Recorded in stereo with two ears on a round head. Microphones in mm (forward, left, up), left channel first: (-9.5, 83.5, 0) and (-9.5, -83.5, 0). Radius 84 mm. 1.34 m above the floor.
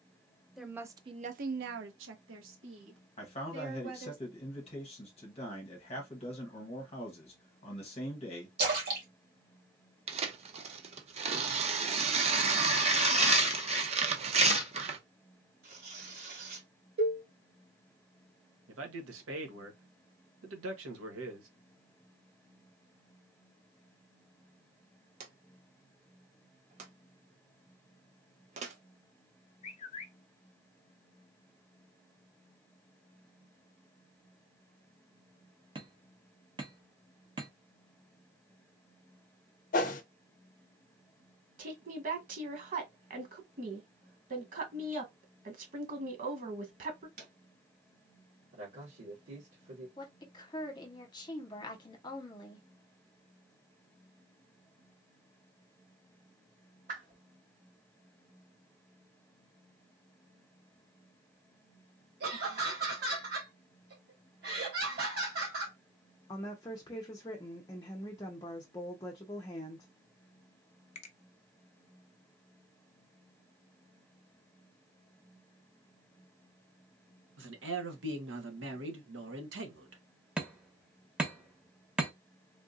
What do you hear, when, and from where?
0.6 s a woman speaking: centre (ahead or behind), 0.8 m; by 4.2 s 65° right (ahead or behind), 2 m
3.2 s a man speaking: 35° left (ahead or behind), 0.9 m
8.6 s a splash: 55° right (ahead or behind), 1.8 m
10.1 s tearing paper: 35° right (ahead or behind), 0.7 m
15.6 s tearing paper: 55° right (ahead or behind), 2.5 m
17.0 s a cowbell: 60° right (ahead or behind), 1.7 m
18.7 s a man speaking: 80° right, 1.1 m
25.2 s a drawer: 40° right (ahead or behind), 0.8 m
29.6 s a bird: 35° left (ahead or behind), 0.6 m
35.8 s hammering: 25° right (ahead or behind), 0.9 m
39.7 s a whoosh: 45° left (ahead or behind), 0.6 m
41.6 s a woman speaking: 45° right (ahead or behind), 1.5 m
47.2 s a drawer: 55° right (ahead or behind), 3 m
48.5 s a man speaking: 80° right, 1.9 m
50.0 s a woman speaking: 25° left (ahead or behind), 1.1 m
56.9 s a whoosh: 45° right (ahead or behind), 1.1 m
62.2 s laughter: 55° right (ahead or behind), 0.9 m
66.3 s a woman speaking: 20° left (ahead or behind), 0.6 m
71.0 s a finger snap: 40° left (ahead or behind), 0.6 m
77.4 s a man speaking: 70° right (ahead or behind), 1.1 m
80.4 s hammering: 5° right (ahead or behind), 0.8 m